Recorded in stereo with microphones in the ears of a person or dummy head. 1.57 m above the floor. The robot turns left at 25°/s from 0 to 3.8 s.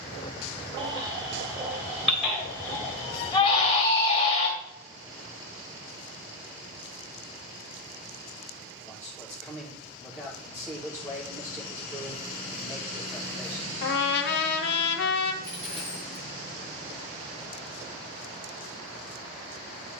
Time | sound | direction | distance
0.8 | a baby crying | 30° right (ahead or behind) | 1.7 m
8.8 | a man speaking | 15° right (ahead or behind) | 2.5 m
13.8 | a trumpet | 65° left (ahead or behind) | 1.0 m
15.4 | a dropped coin | 15° right (ahead or behind) | 1.1 m